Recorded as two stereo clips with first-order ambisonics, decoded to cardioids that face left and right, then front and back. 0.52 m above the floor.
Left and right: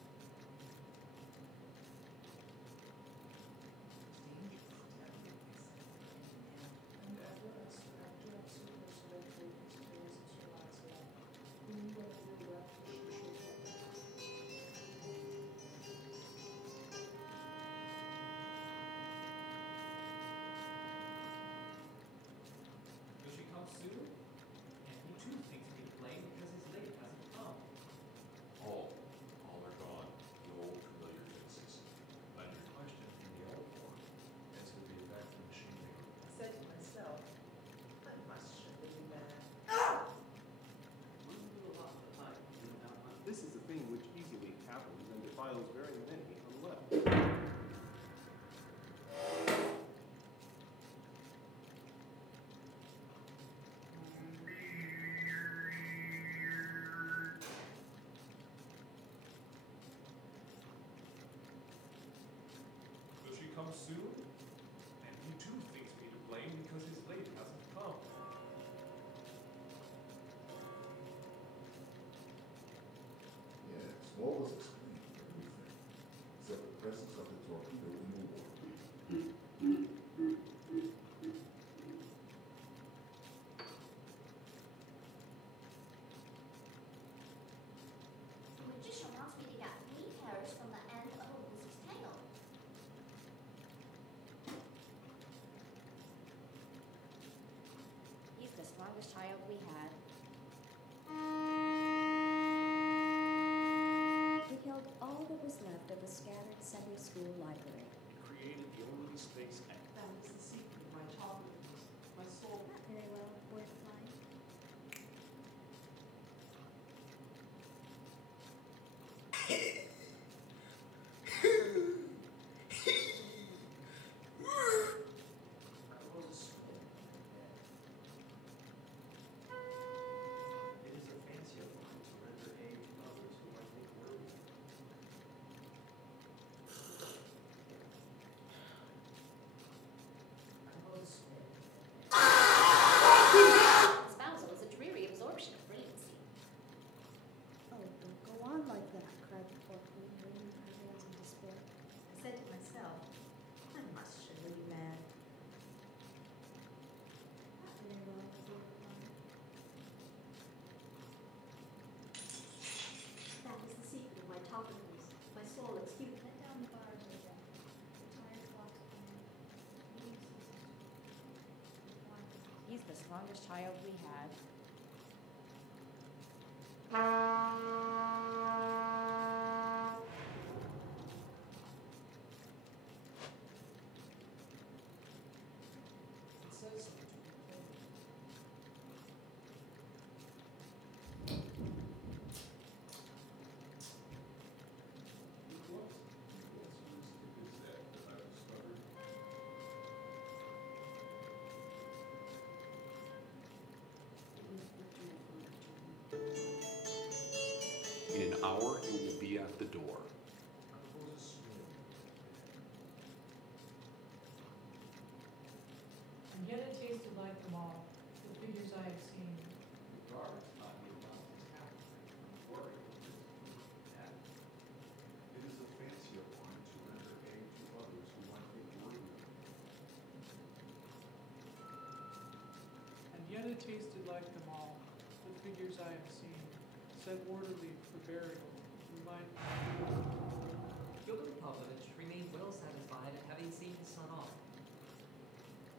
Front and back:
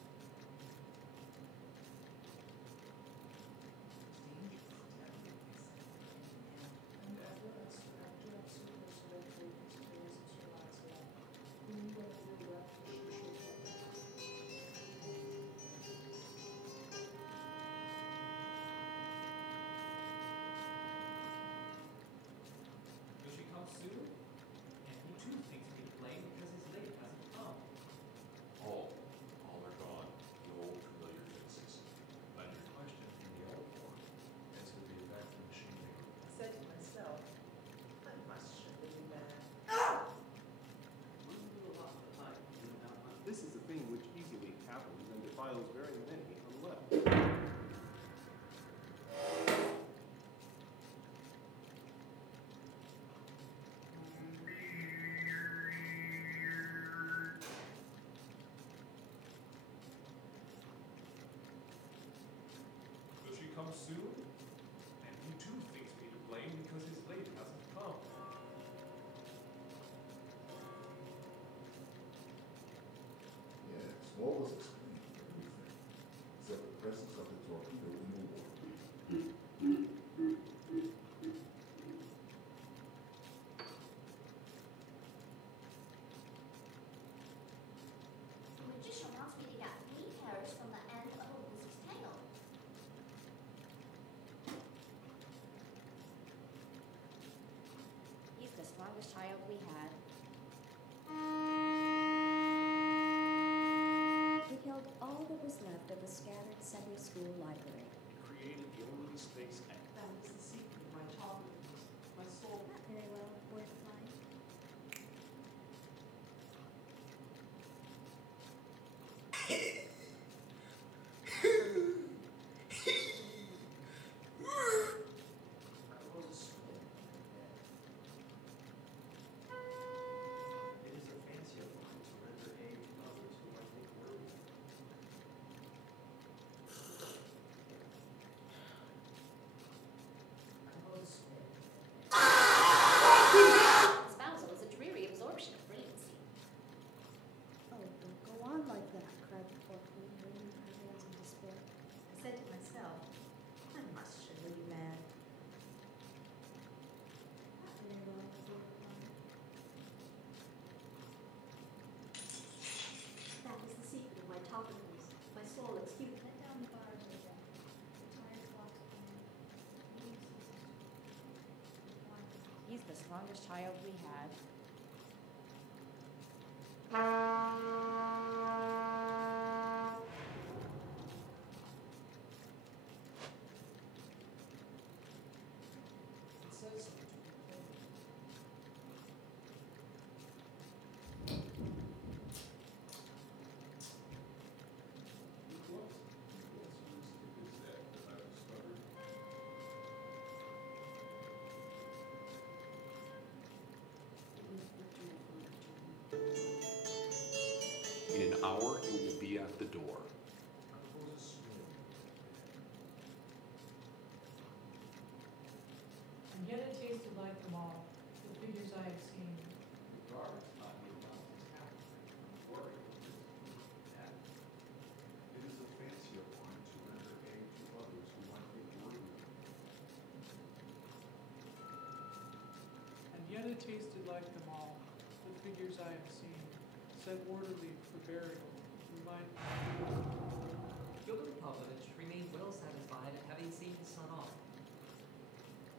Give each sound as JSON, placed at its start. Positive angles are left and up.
{"t": 4.1, "sound": "a woman speaking", "azimuth_deg": -35, "distance_m": 3.0}
{"t": 7.0, "sound": "a woman speaking", "azimuth_deg": -10, "distance_m": 3.0}
{"t": 12.8, "sound": "a guitar", "azimuth_deg": 5, "distance_m": 2.5}
{"t": 17.1, "sound": "a violin", "azimuth_deg": -120, "distance_m": 1.9}
{"t": 23.2, "sound": "a man speaking", "azimuth_deg": -5, "distance_m": 4.5}
{"t": 28.6, "sound": "a man speaking", "azimuth_deg": 155, "distance_m": 2.0}
{"t": 32.8, "sound": "a man speaking", "azimuth_deg": -35, "distance_m": 2.5}
{"t": 36.2, "sound": "a woman speaking", "azimuth_deg": 180, "distance_m": 2.0}
{"t": 39.7, "sound": "a shout", "azimuth_deg": 65, "distance_m": 1.1}
{"t": 41.2, "sound": "a man speaking", "azimuth_deg": -45, "distance_m": 4.0}
{"t": 43.2, "sound": "a man speaking", "azimuth_deg": 55, "distance_m": 0.8}
{"t": 46.9, "sound": "breaking glass", "azimuth_deg": -175, "distance_m": 1.9}
{"t": 53.9, "sound": "singing", "azimuth_deg": -20, "distance_m": 1.6}
{"t": 57.4, "sound": "a gunshot", "azimuth_deg": -125, "distance_m": 3.5}
{"t": 63.2, "sound": "a man speaking", "azimuth_deg": -55, "distance_m": 2.5}
{"t": 68.1, "sound": "ticking", "azimuth_deg": -75, "distance_m": 3.5}
{"t": 73.6, "sound": "a man speaking", "azimuth_deg": -45, "distance_m": 5.0}
{"t": 78.6, "sound": "laughter", "azimuth_deg": -10, "distance_m": 4.5}
{"t": 83.6, "sound": "a piano", "azimuth_deg": -160, "distance_m": 1.1}
{"t": 88.6, "sound": "a woman speaking", "azimuth_deg": -15, "distance_m": 3.0}
{"t": 94.3, "sound": "a drawer", "azimuth_deg": 180, "distance_m": 1.6}
{"t": 98.4, "sound": "a woman speaking", "azimuth_deg": -135, "distance_m": 0.9}
{"t": 101.1, "sound": "a violin", "azimuth_deg": 35, "distance_m": 1.1}
{"t": 104.5, "sound": "a woman speaking", "azimuth_deg": 65, "distance_m": 0.8}
{"t": 108.1, "sound": "a man speaking", "azimuth_deg": -75, "distance_m": 1.3}
{"t": 110.0, "sound": "a woman speaking", "azimuth_deg": -65, "distance_m": 4.0}
{"t": 112.7, "sound": "a woman speaking", "azimuth_deg": 80, "distance_m": 0.7}
{"t": 114.9, "sound": "a finger snap", "azimuth_deg": 170, "distance_m": 0.6}
{"t": 119.3, "sound": "a gasp", "azimuth_deg": 90, "distance_m": 0.8}
{"t": 125.9, "sound": "a man speaking", "azimuth_deg": -130, "distance_m": 3.5}
{"t": 129.5, "sound": "a flute", "azimuth_deg": -125, "distance_m": 0.6}
{"t": 130.8, "sound": "a man speaking", "azimuth_deg": -35, "distance_m": 3.0}
{"t": 136.7, "sound": "a gasp", "azimuth_deg": -65, "distance_m": 1.8}
{"t": 140.7, "sound": "a man speaking", "azimuth_deg": -30, "distance_m": 4.5}
{"t": 142.1, "sound": "a scream", "azimuth_deg": 95, "distance_m": 1.0}
{"t": 144.0, "sound": "a woman speaking", "azimuth_deg": -125, "distance_m": 1.5}
{"t": 147.7, "sound": "a woman speaking", "azimuth_deg": -115, "distance_m": 0.9}
{"t": 152.1, "sound": "a woman speaking", "azimuth_deg": 120, "distance_m": 1.7}
{"t": 157.6, "sound": "a woman speaking", "azimuth_deg": -35, "distance_m": 5.0}
{"t": 162.1, "sound": "keys jangling", "azimuth_deg": -35, "distance_m": 2.5}
{"t": 163.4, "sound": "a woman speaking", "azimuth_deg": 170, "distance_m": 1.6}
{"t": 166.2, "sound": "a woman speaking", "azimuth_deg": -35, "distance_m": 2.5}
{"t": 172.7, "sound": "a woman speaking", "azimuth_deg": 115, "distance_m": 0.7}
{"t": 176.9, "sound": "a trumpet", "azimuth_deg": -125, "distance_m": 2.5}
{"t": 180.0, "sound": "a whoosh", "azimuth_deg": -85, "distance_m": 2.0}
{"t": 183.1, "sound": "a whoosh", "azimuth_deg": 125, "distance_m": 0.5}
{"t": 186.4, "sound": "a man speaking", "azimuth_deg": -130, "distance_m": 2.0}
{"t": 191.1, "sound": "chewing", "azimuth_deg": -25, "distance_m": 3.0}
{"t": 195.5, "sound": "a man speaking", "azimuth_deg": -65, "distance_m": 3.0}
{"t": 198.9, "sound": "a flute", "azimuth_deg": 35, "distance_m": 0.8}
{"t": 204.4, "sound": "a woman speaking", "azimuth_deg": 45, "distance_m": 1.5}
{"t": 206.1, "sound": "a guitar", "azimuth_deg": -160, "distance_m": 1.6}
{"t": 208.1, "sound": "a man speaking", "azimuth_deg": -80, "distance_m": 0.8}
{"t": 210.7, "sound": "a man speaking", "azimuth_deg": 35, "distance_m": 1.7}
{"t": 216.3, "sound": "a woman speaking", "azimuth_deg": -125, "distance_m": 3.0}
{"t": 219.9, "sound": "a man speaking", "azimuth_deg": -40, "distance_m": 4.5}
{"t": 225.3, "sound": "a man speaking", "azimuth_deg": -35, "distance_m": 2.5}
{"t": 231.6, "sound": "a guitar", "azimuth_deg": -20, "distance_m": 3.0}
{"t": 233.1, "sound": "a woman speaking", "azimuth_deg": 5, "distance_m": 1.0}
{"t": 239.4, "sound": "a whoosh", "azimuth_deg": -120, "distance_m": 2.5}
{"t": 241.1, "sound": "a man speaking", "azimuth_deg": -130, "distance_m": 1.7}